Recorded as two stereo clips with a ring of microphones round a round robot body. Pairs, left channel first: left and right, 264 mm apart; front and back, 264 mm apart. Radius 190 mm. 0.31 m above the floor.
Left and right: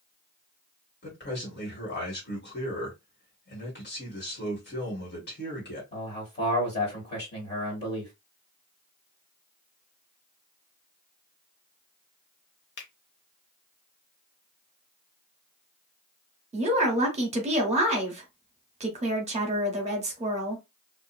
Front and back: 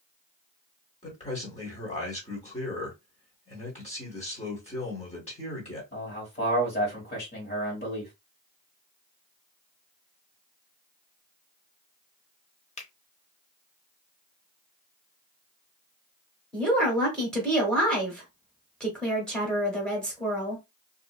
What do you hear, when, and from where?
1.0 s a man speaking: 55° left, 1.5 m
5.9 s a man speaking: 45° left, 1.7 m
12.8 s a finger snap: 60° left, 1.0 m
16.5 s a woman speaking: 85° right, 0.9 m